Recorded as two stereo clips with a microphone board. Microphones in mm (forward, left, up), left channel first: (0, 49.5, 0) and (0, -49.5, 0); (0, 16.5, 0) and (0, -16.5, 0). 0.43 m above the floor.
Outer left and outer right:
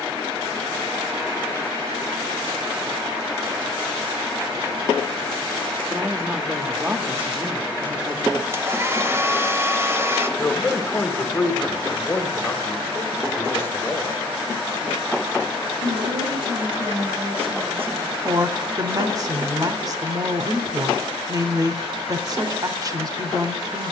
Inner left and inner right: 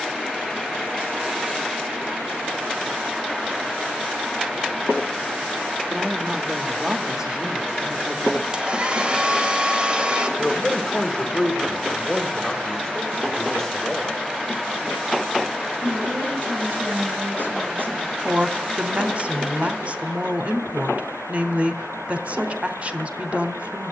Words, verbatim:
I have not been involved in this. There have been coins for three drinks, and one cannot be used at all. Or the medicine lacks the moral import, namely, that such actions be done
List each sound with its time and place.
5.9 s a woman speaking: 15° right (ahead or behind), 0.8 m
8.5 s a hair dryer: 25° right (ahead or behind), 1.0 m
10.4 s a man speaking: 25° left (ahead or behind), 1.4 m
15.8 s a woman speaking: 65° right (ahead or behind), 4.5 m
18.2 s a woman speaking: 40° right (ahead or behind), 1.2 m